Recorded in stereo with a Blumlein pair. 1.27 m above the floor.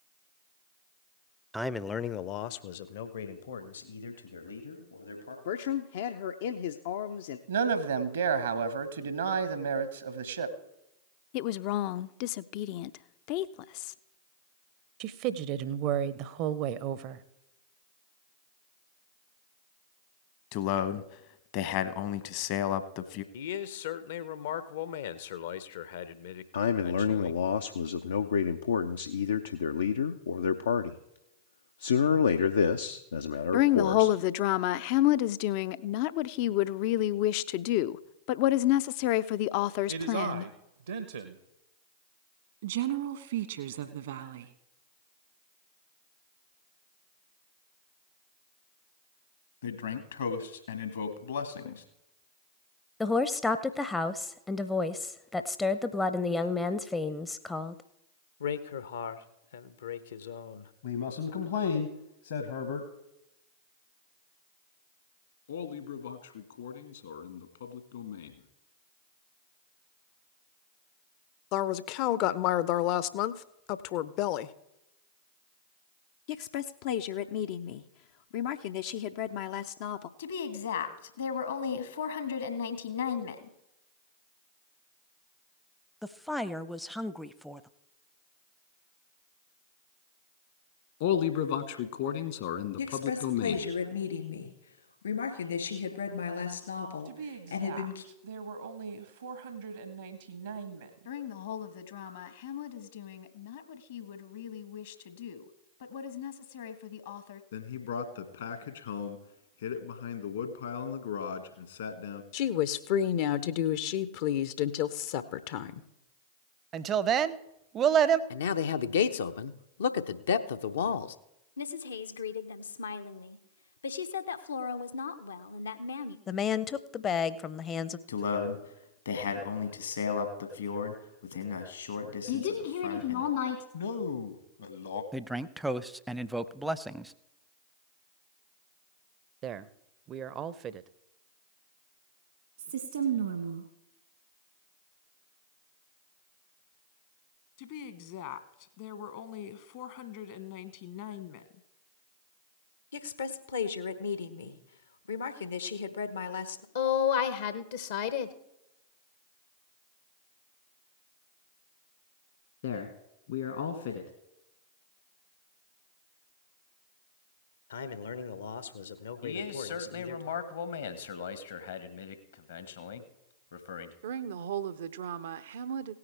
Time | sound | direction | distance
1.5 | a man speaking | 5° right | 0.6 m
5.5 | a man speaking | 55° left | 0.6 m
7.5 | a man speaking | 65° right | 1.2 m
11.3 | a woman speaking | 45° left | 0.5 m
15.0 | a woman speaking | 40° right | 0.7 m
20.5 | a man speaking | 45° left | 1.0 m
23.3 | a man speaking | 55° left | 0.9 m
26.5 | a man speaking | 70° left | 0.6 m
33.5 | a woman speaking | 45° left | 0.5 m
39.9 | a man speaking | 70° right | 1.1 m
42.6 | a woman speaking | 60° right | 1.2 m
49.6 | a man speaking | 70° left | 1.7 m
53.0 | a woman speaking | 10° left | 0.7 m
58.4 | a man speaking | 65° left | 0.9 m
60.8 | a man speaking | 60° left | 1.4 m
65.5 | a man speaking | 65° left | 1.7 m
71.5 | a woman speaking | 40° left | 0.7 m
76.3 | a woman speaking | 50° left | 0.5 m
80.2 | a woman speaking | 65° left | 1.6 m
86.0 | a woman speaking | straight ahead | 0.7 m
91.0 | a man speaking | 55° left | 1.3 m
92.8 | a woman speaking | 70° left | 2.5 m
97.0 | a woman speaking | 70° right | 1.3 m
101.0 | a woman speaking | 60° left | 1.3 m
107.5 | a man speaking | 65° left | 1.8 m
112.3 | a woman speaking | 50° left | 0.7 m
116.7 | a woman speaking | 30° right | 0.7 m
118.3 | a man speaking | 65° left | 0.8 m
121.6 | a woman speaking | 70° left | 1.0 m
126.3 | a woman speaking | 25° left | 0.7 m
128.1 | a man speaking | 65° left | 1.8 m
132.3 | a woman speaking | 55° left | 1.4 m
133.7 | a man speaking | 70° left | 1.7 m
135.1 | a man speaking | 5° right | 0.7 m
139.4 | a man speaking | 30° right | 0.6 m
142.6 | a woman speaking | 65° right | 1.4 m
147.6 | a woman speaking | 50° left | 1.2 m
152.9 | a woman speaking | 70° left | 1.1 m
156.8 | a woman speaking | 60° left | 1.0 m
162.6 | a man speaking | 60° left | 1.6 m
167.7 | a man speaking | 65° left | 1.1 m
169.2 | a man speaking | 60° left | 1.3 m
174.0 | a woman speaking | 60° right | 0.7 m